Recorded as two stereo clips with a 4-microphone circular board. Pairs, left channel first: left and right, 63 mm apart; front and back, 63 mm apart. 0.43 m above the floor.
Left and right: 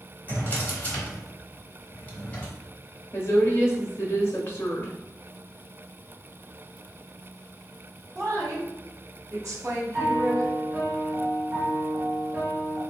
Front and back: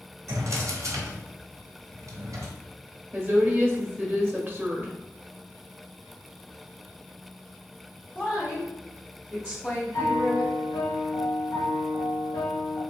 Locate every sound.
0.3 s a drawer: 150° left, 1.2 m
3.1 s a woman speaking: 130° left, 1.2 m
8.2 s a woman speaking: 75° right, 1.4 m
9.9 s a piano: 25° right, 1.8 m